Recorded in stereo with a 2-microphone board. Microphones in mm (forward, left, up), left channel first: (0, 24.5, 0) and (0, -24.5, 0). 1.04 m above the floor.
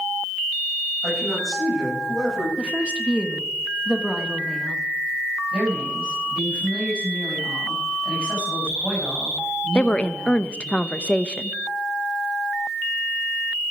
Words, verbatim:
I cannot see them. Whoever... The first view, the bridal veil. Their names, being familiar to nearly all, and accessible to quite all... They were in earnest conversation.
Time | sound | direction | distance
1.0 | a man speaking | 10° right (ahead or behind) | 7.5 m
2.6 | a woman speaking | 20° right (ahead or behind) | 1.6 m
5.5 | a man speaking | 20° right (ahead or behind) | 7 m
9.8 | a woman speaking | 25° left (ahead or behind) | 0.6 m